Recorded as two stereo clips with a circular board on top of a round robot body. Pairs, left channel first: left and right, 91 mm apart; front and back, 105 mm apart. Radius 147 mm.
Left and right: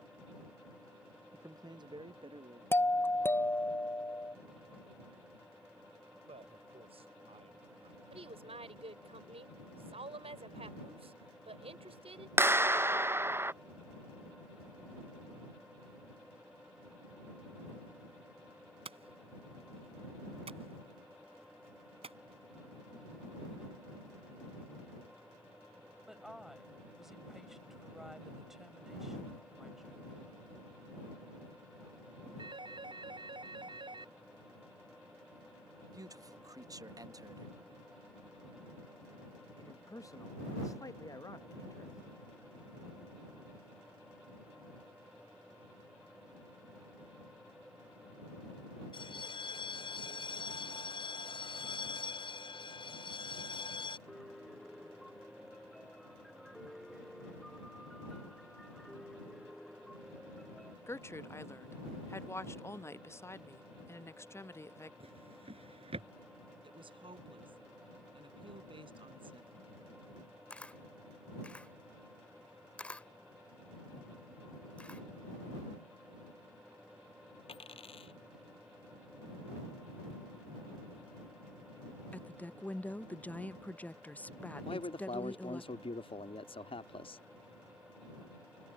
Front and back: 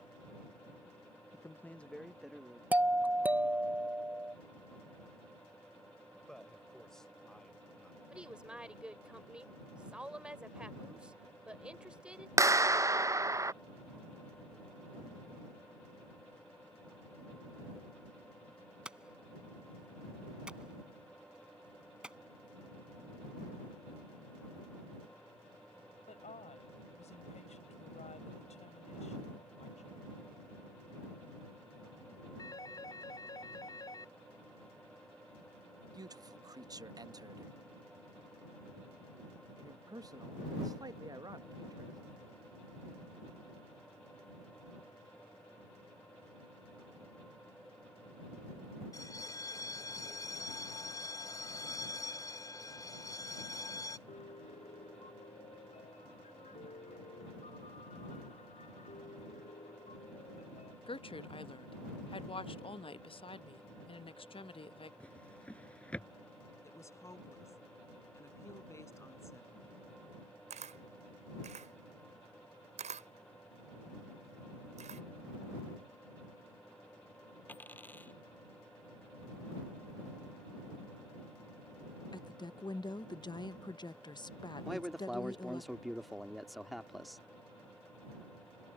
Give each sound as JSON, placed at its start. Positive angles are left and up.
{"t": 1.3, "sound": "a man speaking", "azimuth_deg": -35}
{"t": 2.7, "sound": "a doorbell", "azimuth_deg": 120}
{"t": 6.3, "sound": "a man speaking", "azimuth_deg": -85}
{"t": 8.1, "sound": "a woman speaking", "azimuth_deg": -100}
{"t": 12.4, "sound": "a clap", "azimuth_deg": -140}
{"t": 18.9, "sound": "hammering", "azimuth_deg": -100}
{"t": 26.1, "sound": "a woman speaking", "azimuth_deg": -5}
{"t": 32.4, "sound": "a phone ringing", "azimuth_deg": -55}
{"t": 35.9, "sound": "a man speaking", "azimuth_deg": -135}
{"t": 39.6, "sound": "a man speaking", "azimuth_deg": 135}
{"t": 48.9, "sound": "a bell", "azimuth_deg": 60}
{"t": 54.1, "sound": "a piano", "azimuth_deg": 0}
{"t": 60.9, "sound": "a woman speaking", "azimuth_deg": 30}
{"t": 65.0, "sound": "a drawer", "azimuth_deg": -80}
{"t": 66.6, "sound": "a woman speaking", "azimuth_deg": -65}
{"t": 70.5, "sound": "a camera shutter", "azimuth_deg": 170}
{"t": 77.5, "sound": "a dropped coin", "azimuth_deg": 75}
{"t": 82.1, "sound": "a woman speaking", "azimuth_deg": 20}
{"t": 84.7, "sound": "a man speaking", "azimuth_deg": 90}